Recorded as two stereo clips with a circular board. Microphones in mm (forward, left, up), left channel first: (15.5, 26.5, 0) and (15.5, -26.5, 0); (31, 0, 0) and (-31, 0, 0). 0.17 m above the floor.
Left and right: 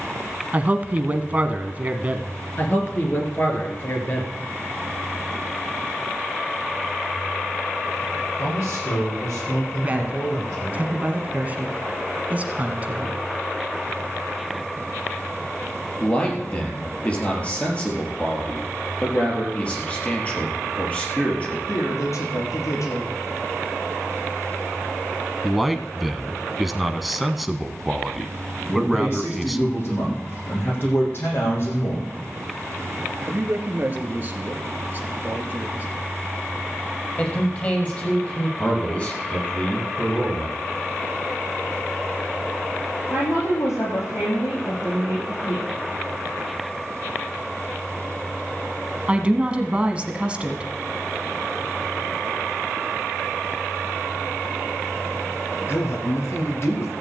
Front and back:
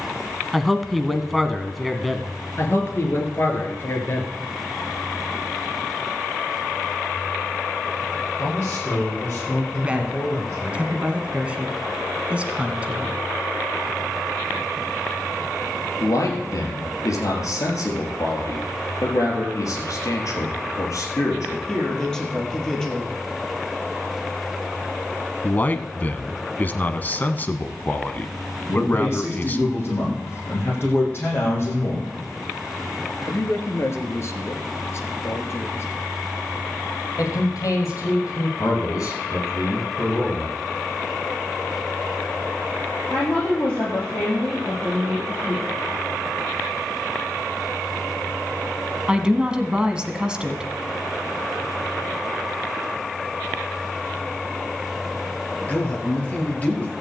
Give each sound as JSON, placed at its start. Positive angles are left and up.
{"t": 0.5, "sound": "a man speaking", "azimuth_deg": -90, "distance_m": 1.2}
{"t": 2.6, "sound": "a man speaking", "azimuth_deg": 50, "distance_m": 3.5}
{"t": 8.4, "sound": "a man speaking", "azimuth_deg": 60, "distance_m": 7.0}
{"t": 9.8, "sound": "a man speaking", "azimuth_deg": -125, "distance_m": 1.9}
{"t": 16.0, "sound": "a man speaking", "azimuth_deg": 25, "distance_m": 4.5}
{"t": 21.7, "sound": "a man speaking", "azimuth_deg": 80, "distance_m": 4.5}
{"t": 25.4, "sound": "a man speaking", "azimuth_deg": 0, "distance_m": 1.1}
{"t": 28.7, "sound": "a man speaking", "azimuth_deg": 50, "distance_m": 7.0}
{"t": 33.2, "sound": "a man speaking", "azimuth_deg": -35, "distance_m": 2.5}
{"t": 37.2, "sound": "a man speaking", "azimuth_deg": 25, "distance_m": 5.5}
{"t": 38.6, "sound": "a man speaking", "azimuth_deg": 25, "distance_m": 6.0}
{"t": 43.1, "sound": "a woman speaking", "azimuth_deg": 65, "distance_m": 7.0}
{"t": 49.1, "sound": "a woman speaking", "azimuth_deg": -125, "distance_m": 1.1}
{"t": 55.7, "sound": "a man speaking", "azimuth_deg": 65, "distance_m": 3.5}